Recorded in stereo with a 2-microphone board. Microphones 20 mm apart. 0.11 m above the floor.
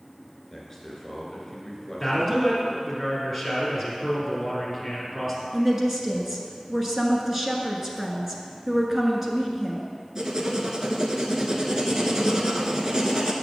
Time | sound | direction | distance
0.5 | a man speaking | 20° left (ahead or behind) | 1.9 m
2.0 | a man speaking | 10° right (ahead or behind) | 1.8 m
5.5 | a woman speaking | 20° right (ahead or behind) | 1.1 m
10.2 | writing | 35° right (ahead or behind) | 0.8 m